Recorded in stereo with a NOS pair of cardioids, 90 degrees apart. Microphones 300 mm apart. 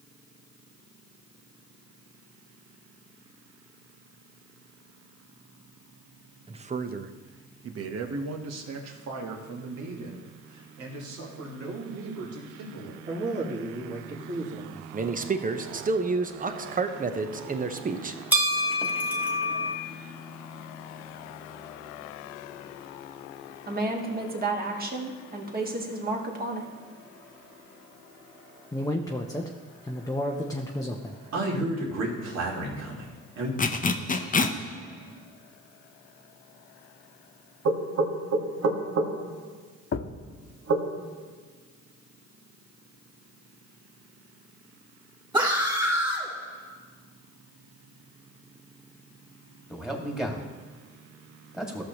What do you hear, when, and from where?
6.5 s a man speaking: 15° right, 0.8 m; by 13.0 s 80° right, 3.5 m
13.1 s a man speaking: 30° right, 2 m
14.9 s a man speaking: 30° right, 0.9 m
18.3 s a bell: 5° right, 2 m
23.7 s a woman speaking: 30° right, 1.9 m
28.7 s a man speaking: 10° left, 0.8 m
31.3 s a man speaking: 60° right, 3 m
33.6 s a zipper: 25° left, 0.8 m
37.6 s knocking: 55° right, 1.7 m
39.9 s a thud: 50° left, 1.2 m
45.3 s a scream: 15° right, 3 m
49.7 s a man speaking: straight ahead, 2 m